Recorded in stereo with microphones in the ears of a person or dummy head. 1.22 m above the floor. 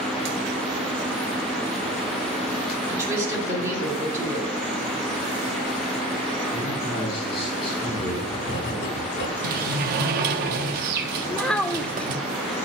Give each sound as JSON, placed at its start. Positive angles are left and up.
{"t": 2.9, "sound": "a woman speaking", "side_deg": -15, "distance_m": 3.0}
{"t": 6.5, "sound": "a man speaking", "side_deg": 30, "distance_m": 2.5}
{"t": 7.9, "sound": "writing", "side_deg": 40, "distance_m": 1.6}
{"t": 9.4, "sound": "a sliding door", "side_deg": -50, "distance_m": 1.2}
{"t": 11.3, "sound": "a child speaking", "side_deg": 5, "distance_m": 0.6}